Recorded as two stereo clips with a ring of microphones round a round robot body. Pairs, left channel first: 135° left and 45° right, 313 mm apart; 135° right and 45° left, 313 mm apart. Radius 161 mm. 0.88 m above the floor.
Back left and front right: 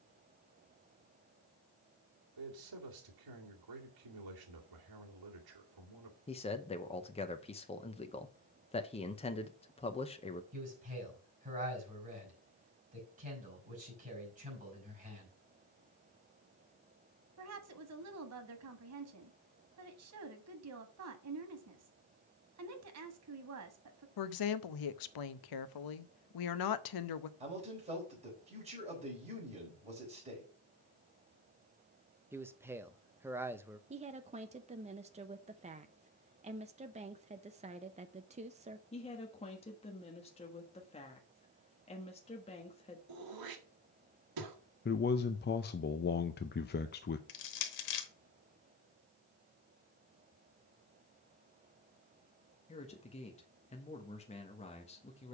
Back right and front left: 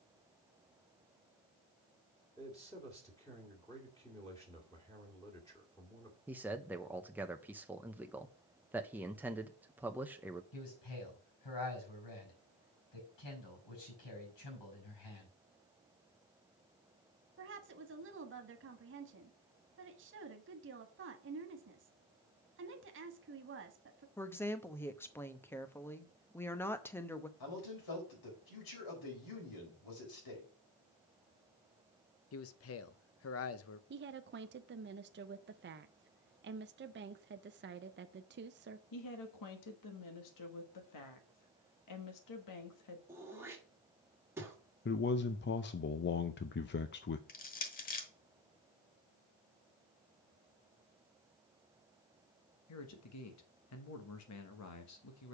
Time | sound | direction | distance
2.4 | a man speaking | 55° right | 2.5 m
6.3 | a man speaking | 120° left | 0.7 m
10.5 | a man speaking | 110° right | 5.5 m
17.4 | a woman speaking | 5° right | 1.5 m
24.2 | a woman speaking | 140° left | 0.8 m
27.4 | a man speaking | 115° right | 4 m
32.3 | a man speaking | 125° right | 0.7 m
33.9 | a woman speaking | 15° left | 0.6 m
38.9 | a woman speaking | 155° right | 1.3 m
43.1 | throat clearing | 35° right | 1.5 m
44.9 | a man speaking | straight behind | 0.6 m
47.3 | crushing | 160° left | 1.1 m
52.7 | a man speaking | 160° right | 1.2 m